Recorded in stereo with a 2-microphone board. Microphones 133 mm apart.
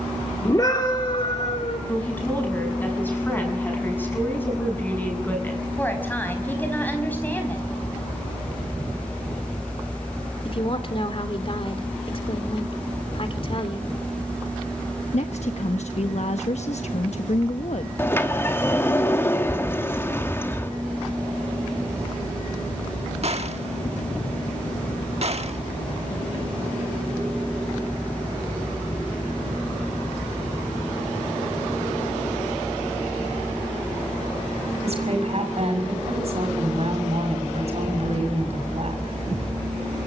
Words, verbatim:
No! So he told her that his friend had heard stories of her beauty and goodness. For a time, he could not understand it. If you want to know how he died, explain me. I can tell you. Next, he comes to be Lazarus' turn to bring the wood. His fate happened, it put itself in a long line until he knew the end of life.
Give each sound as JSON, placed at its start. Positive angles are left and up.
{"t": 0.4, "sound": "a scream", "side_deg": 25, "distance_m": 1.7}
{"t": 1.9, "sound": "a woman speaking", "side_deg": 15, "distance_m": 7.5}
{"t": 5.8, "sound": "a woman speaking", "side_deg": 15, "distance_m": 5.0}
{"t": 10.4, "sound": "a woman speaking", "side_deg": 40, "distance_m": 2.5}
{"t": 15.1, "sound": "a woman speaking", "side_deg": 55, "distance_m": 1.0}
{"t": 18.0, "sound": "a sliding door", "side_deg": 15, "distance_m": 2.0}
{"t": 23.2, "sound": "a gunshot", "side_deg": -50, "distance_m": 1.3}
{"t": 34.8, "sound": "a woman speaking", "side_deg": -50, "distance_m": 6.5}